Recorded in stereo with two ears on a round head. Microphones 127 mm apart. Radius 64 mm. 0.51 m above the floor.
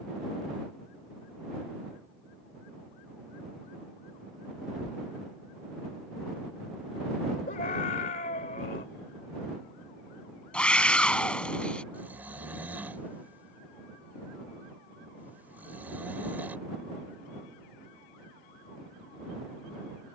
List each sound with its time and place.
4.8 s a thud: 50° right (ahead or behind)
7.5 s a scream: 60° left (ahead or behind)
10.5 s a scream: 5° left (ahead or behind)
11.9 s snoring: 10° right (ahead or behind)